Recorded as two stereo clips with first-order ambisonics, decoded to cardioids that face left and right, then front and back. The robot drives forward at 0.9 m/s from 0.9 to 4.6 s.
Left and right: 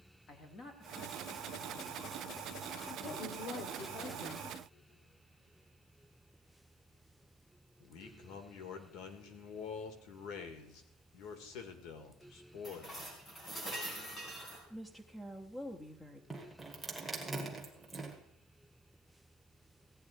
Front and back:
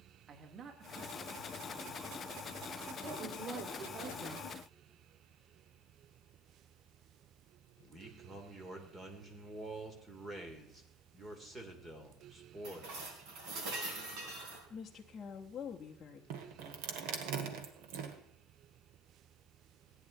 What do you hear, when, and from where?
0.3 s a man speaking: 135° left, 1.3 m; by 1.9 s 155° left, 1.9 m
3.0 s a woman speaking: 115° left, 1.7 m; by 4.5 s 145° left, 2.5 m
7.8 s a man speaking: 105° left, 1.8 m
12.6 s dishes clattering: 155° left, 4.5 m
14.7 s a woman speaking: 20° left, 0.8 m
16.3 s dripping: straight behind, 1.5 m